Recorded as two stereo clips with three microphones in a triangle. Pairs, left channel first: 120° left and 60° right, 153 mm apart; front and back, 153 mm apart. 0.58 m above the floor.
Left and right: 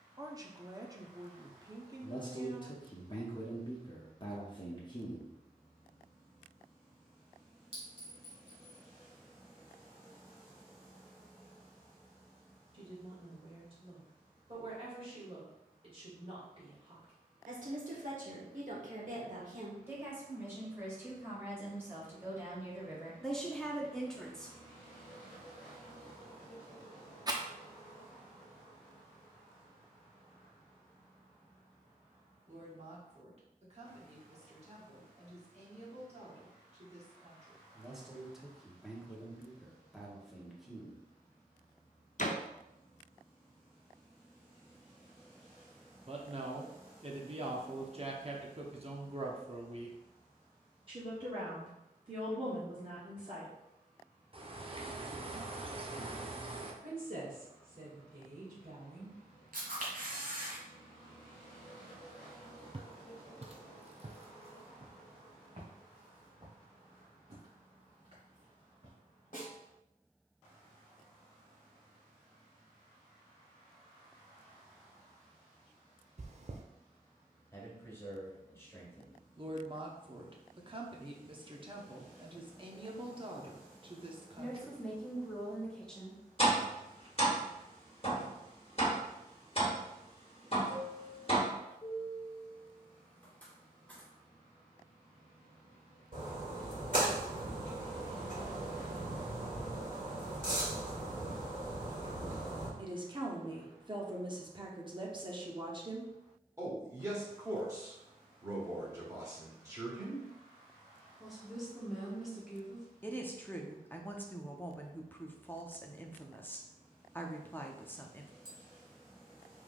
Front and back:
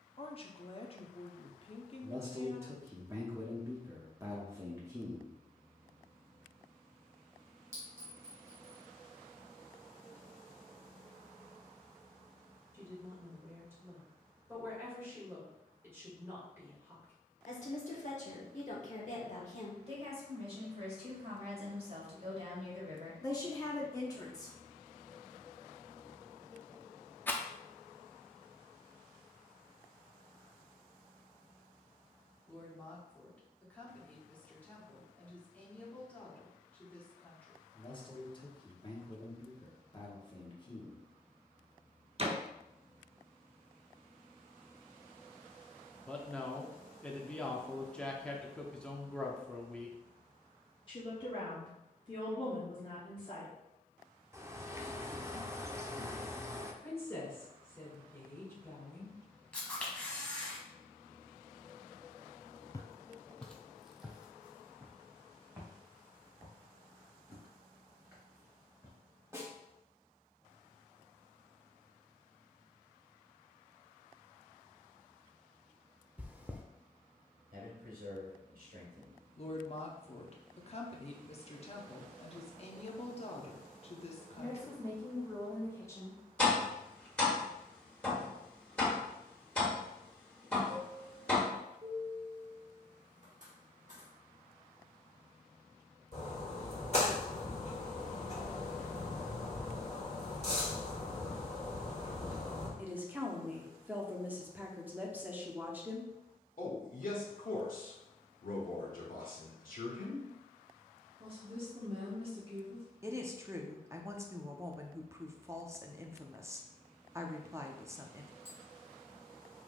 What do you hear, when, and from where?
0.2 s a woman speaking: 5° right, 0.7 m
2.0 s a man speaking: 130° left, 0.7 m
7.7 s a clink: 110° right, 1.9 m
12.7 s a woman speaking: 110° right, 2.5 m
17.5 s a woman speaking: 35° right, 1.5 m
19.9 s a woman speaking: 135° right, 2 m
23.2 s a woman speaking: 35° left, 0.8 m
27.3 s a rattle: 60° right, 0.6 m
32.5 s a woman speaking: 80° right, 1.6 m
37.8 s a man speaking: 25° left, 1.1 m
42.2 s a door slam: 140° left, 0.5 m
46.1 s a man speaking: 80° right, 0.8 m
50.9 s a woman speaking: 30° right, 1.1 m
54.3 s a bird: 110° right, 0.6 m
56.8 s a woman speaking: 75° right, 2 m
59.5 s a camera shutter: 85° right, 1.5 m
62.7 s footsteps: 50° right, 0.6 m; by 69.0 s 110° right, 3.5 m
69.3 s a snare drum: 110° left, 1.3 m
76.2 s chewing: 100° right, 0.5 m
77.5 s a man speaking: 165° right, 1.9 m
79.4 s a woman speaking: 20° right, 0.9 m
84.4 s a woman speaking: 40° left, 1.1 m
86.4 s tapping: 80° left, 1.5 m
90.7 s a chime: 160° right, 1.7 m
96.1 s a splash: 40° right, 2 m
102.8 s a woman speaking: 105° right, 0.9 m
106.6 s a man speaking: 10° left, 1.4 m
111.2 s a woman speaking: 145° right, 1.0 m
113.0 s a woman speaking: 165° left, 0.6 m
118.5 s tapping: 50° right, 2 m